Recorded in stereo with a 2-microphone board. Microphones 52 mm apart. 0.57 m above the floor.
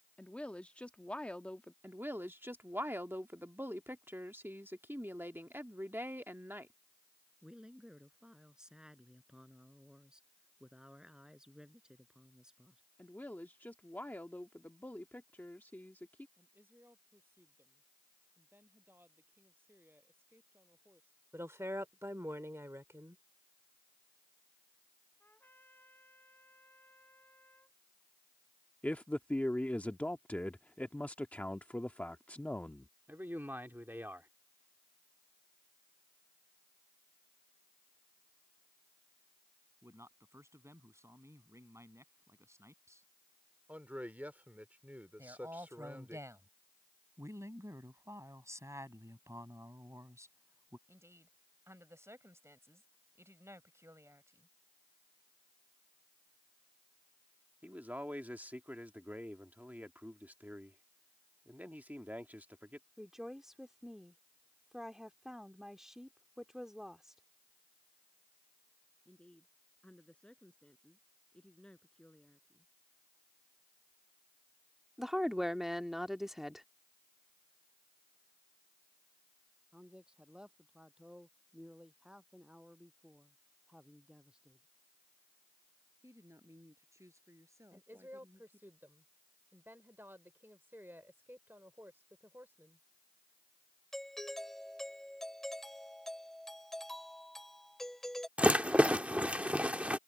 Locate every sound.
0.2 s a woman speaking: 20° left (ahead or behind)
1.8 s a woman speaking: 45° right (ahead or behind)
7.4 s a woman speaking: 15° right (ahead or behind)
13.0 s a woman speaking: 40° left (ahead or behind)
16.4 s a woman speaking: 45° right (ahead or behind)
21.3 s a woman speaking: 60° right (ahead or behind)
25.2 s a trumpet: 40° left (ahead or behind)
28.8 s a man speaking: 30° left (ahead or behind)
33.1 s a man speaking: 45° right (ahead or behind)
39.8 s a man speaking: 60° right (ahead or behind)
43.7 s a man speaking: 35° right (ahead or behind)
45.2 s a man speaking: 75° right (ahead or behind)
47.2 s a woman speaking: 70° right (ahead or behind)
50.9 s a woman speaking: 65° right (ahead or behind)
57.6 s a man speaking: 30° right (ahead or behind)
63.0 s a woman speaking: 5° right (ahead or behind)
69.0 s a woman speaking: 15° left (ahead or behind)
75.0 s a woman speaking: 10° right (ahead or behind)
79.7 s a man speaking: 15° right (ahead or behind)
86.0 s a woman speaking: 70° right (ahead or behind)
87.7 s a woman speaking: 50° right (ahead or behind)
93.9 s a doorbell: 5° left (ahead or behind)
98.4 s a rattle: 25° right (ahead or behind)